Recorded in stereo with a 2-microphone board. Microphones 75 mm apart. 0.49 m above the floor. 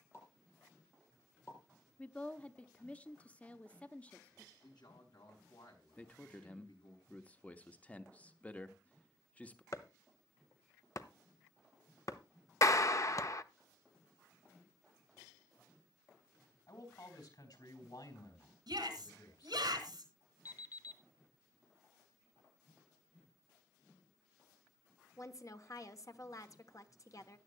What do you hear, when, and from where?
0.1 s a pop: 35° left (ahead or behind), 8 m
2.0 s a woman speaking: 20° left (ahead or behind), 0.8 m
4.6 s a man speaking: 75° left (ahead or behind), 3.5 m
6.0 s a man speaking: 20° left (ahead or behind), 0.8 m
9.7 s chopping: 45° left (ahead or behind), 0.8 m
12.6 s a clap: 45° left (ahead or behind), 0.6 m
16.7 s a man speaking: 60° left (ahead or behind), 3.5 m
18.7 s a shout: 60° right (ahead or behind), 4 m
20.4 s an alarm clock: 60° left (ahead or behind), 2.5 m
25.2 s a woman speaking: 50° left (ahead or behind), 1.1 m